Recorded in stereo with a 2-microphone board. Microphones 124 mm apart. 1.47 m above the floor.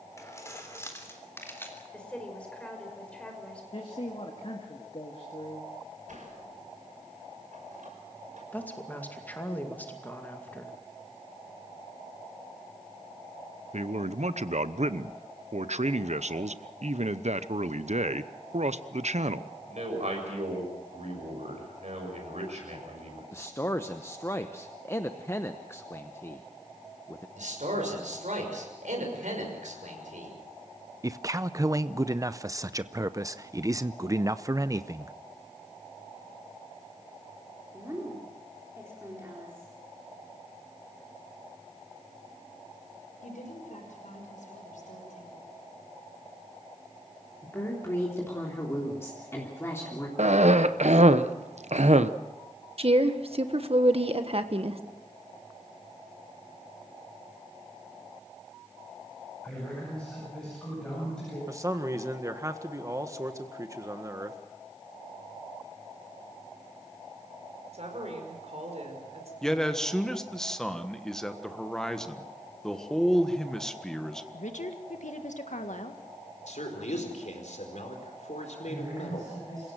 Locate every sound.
0.2 s keys jangling: 25° left (ahead or behind), 3.5 m; by 1.8 s 15° left (ahead or behind), 3 m
1.9 s a woman speaking: 10° left (ahead or behind), 5 m
3.7 s a man speaking: 50° left (ahead or behind), 2.0 m
6.1 s a sliding door: 85° right, 6 m
8.5 s a woman speaking: 15° left (ahead or behind), 2 m
13.7 s a man speaking: 65° right (ahead or behind), 0.9 m
19.7 s a man speaking: 65° right (ahead or behind), 6.5 m
23.3 s a man speaking: 20° left (ahead or behind), 0.9 m
27.4 s a man speaking: 80° right, 6 m
31.0 s a man speaking: 25° right (ahead or behind), 0.5 m
37.7 s a woman speaking: 20° right (ahead or behind), 4 m
43.2 s a woman speaking: 85° left, 5.5 m
47.4 s a woman speaking: 20° left (ahead or behind), 3.5 m
50.2 s a cough: 65° right (ahead or behind), 0.8 m
52.8 s a woman speaking: 50° right (ahead or behind), 1.4 m
59.4 s a woman speaking: 5° left (ahead or behind), 8.5 m
61.5 s a man speaking: 25° right (ahead or behind), 1.7 m
67.7 s a woman speaking: 60° right (ahead or behind), 5 m
69.4 s a man speaking: 5° left (ahead or behind), 1.5 m
74.3 s a woman speaking: 75° left (ahead or behind), 1.9 m
76.5 s a man speaking: 70° left (ahead or behind), 4.5 m
78.7 s a woman speaking: 30° right (ahead or behind), 8.5 m